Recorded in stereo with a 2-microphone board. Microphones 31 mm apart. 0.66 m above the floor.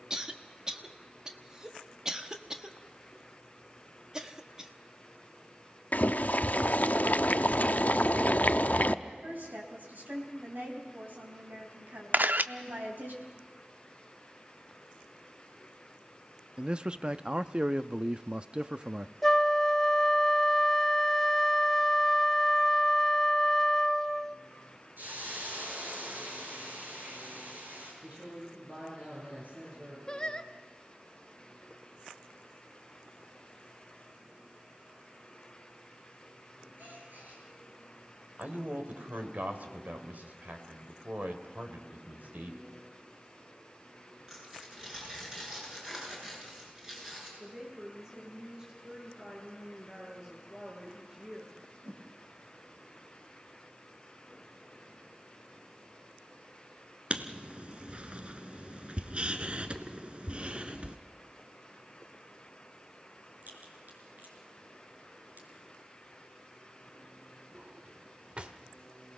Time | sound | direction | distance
0.1 | a cough | 20° right (ahead or behind) | 1.3 m
5.9 | boiling | 55° left (ahead or behind) | 0.6 m
9.1 | a woman speaking | 65° right (ahead or behind) | 4.5 m
12.1 | a camera shutter | 60° right (ahead or behind) | 0.6 m
16.6 | a man speaking | 30° right (ahead or behind) | 0.6 m
19.2 | a flute | 10° left (ahead or behind) | 0.6 m
25.0 | a hiss | 75° right (ahead or behind) | 7 m
28.0 | a man speaking | 50° right (ahead or behind) | 8.5 m
30.1 | singing | 25° left (ahead or behind) | 1.1 m
36.8 | a gasp | 70° right (ahead or behind) | 8 m
38.4 | a man speaking | 60° right (ahead or behind) | 3 m
44.3 | tearing paper | 20° right (ahead or behind) | 8 m
47.4 | a woman speaking | 25° right (ahead or behind) | 9.5 m
51.8 | a whoosh | 55° right (ahead or behind) | 7 m
57.1 | writing | 35° right (ahead or behind) | 1.2 m
63.4 | a crack | 65° right (ahead or behind) | 4.5 m
67.5 | a drawer | 40° right (ahead or behind) | 1.4 m